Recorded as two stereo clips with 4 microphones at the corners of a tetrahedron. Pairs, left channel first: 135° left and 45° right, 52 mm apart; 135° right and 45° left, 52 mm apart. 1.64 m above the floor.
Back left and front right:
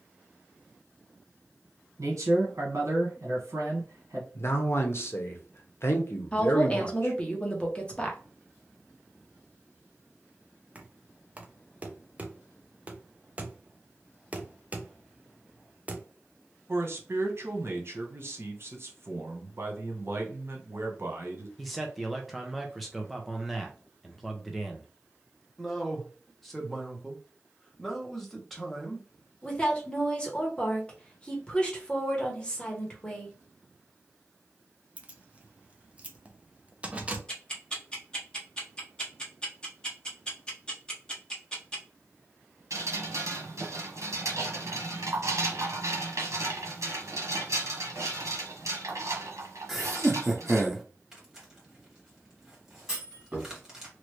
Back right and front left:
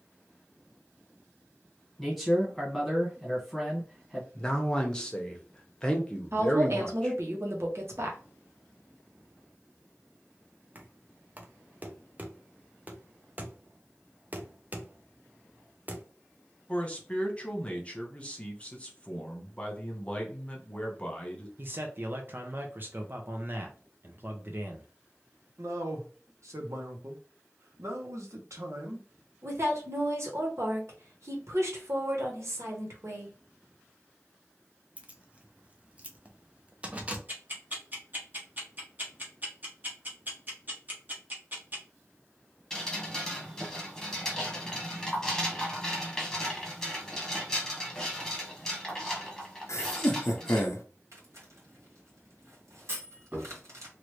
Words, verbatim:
Nature, our mother, and our friend have... Now I'm safe. Thank you How very much. How will Aunt's mother be when the book gets back? For a spiritual nature receives its form by the enlightenment whereby it is... He set the electron microscope up on that and plugged it in. Now, said my uncle, now is the time. Without noise or bark, he pushed forward on his silent way.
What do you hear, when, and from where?
2.0 s a man speaking: 45° right, 1.3 m
4.3 s a man speaking: 155° left, 0.8 m
6.3 s a woman speaking: 65° left, 1.1 m
10.8 s knocking: 5° left, 0.7 m
16.7 s a man speaking: 70° right, 1.0 m
21.6 s a man speaking: 45° left, 0.6 m
25.6 s a man speaking: 50° left, 1.0 m
29.4 s a woman speaking: 65° left, 1.3 m
35.0 s keys jangling: 5° left, 0.7 m
37.3 s ticking: 70° left, 1.3 m
42.7 s dripping: 55° right, 1.1 m
49.7 s laughter: 135° right, 0.6 m
51.1 s tearing paper: 35° left, 1.8 m
52.9 s a clunk: 30° left, 2.5 m